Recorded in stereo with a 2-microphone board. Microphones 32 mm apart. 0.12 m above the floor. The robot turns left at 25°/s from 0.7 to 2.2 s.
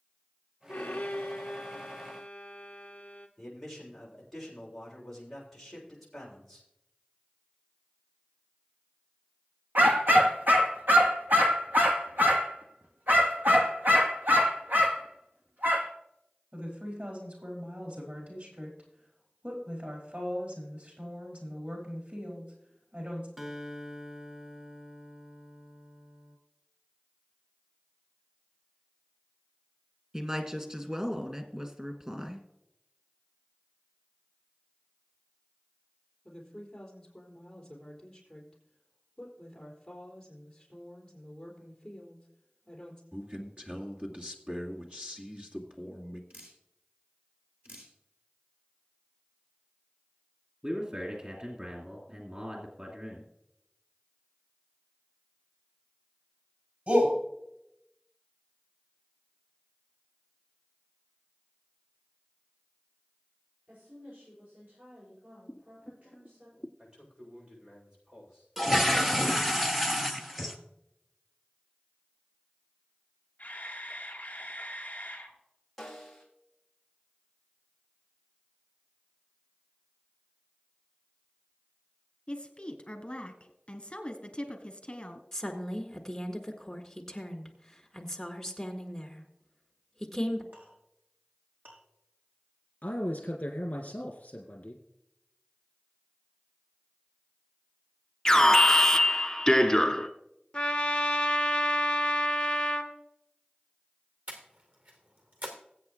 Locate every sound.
0.7 s a violin: 75° left, 1.3 m; by 3.3 s 35° left, 1.3 m
3.4 s a man speaking: 5° left (ahead or behind), 6.5 m
9.8 s a dog barking: 70° right (ahead or behind), 1.6 m
16.5 s a woman speaking: 60° right (ahead or behind), 5 m
23.4 s a guitar: 15° right (ahead or behind), 1.6 m
30.1 s a woman speaking: 25° right (ahead or behind), 2.0 m
36.2 s a woman speaking: 20° left (ahead or behind), 4 m
43.1 s a man speaking: 40° right (ahead or behind), 2 m
46.3 s dripping: 55° right (ahead or behind), 3 m
50.6 s a man speaking: 30° right (ahead or behind), 2.5 m
56.9 s a shout: 60° right (ahead or behind), 7.5 m
63.7 s a woman speaking: 80° right, 7.5 m
65.5 s boiling: 30° left (ahead or behind), 1.0 m
66.8 s a man speaking: 25° right (ahead or behind), 7.5 m
68.6 s a toilet flushing: 5° right (ahead or behind), 1.2 m
73.4 s a camera shutter: 50° left (ahead or behind), 6 m
75.8 s a snare drum: centre (ahead or behind), 3 m
82.3 s a woman speaking: 35° left (ahead or behind), 1.2 m
85.3 s a woman speaking: 10° left (ahead or behind), 1.7 m
90.5 s a clink: 80° right, 4 m
92.8 s a man speaking: 50° left (ahead or behind), 2 m
98.2 s an alarm: 15° left (ahead or behind), 0.9 m
100.5 s a trumpet: 30° left (ahead or behind), 1.1 m
104.3 s breathing: 60° right (ahead or behind), 2.5 m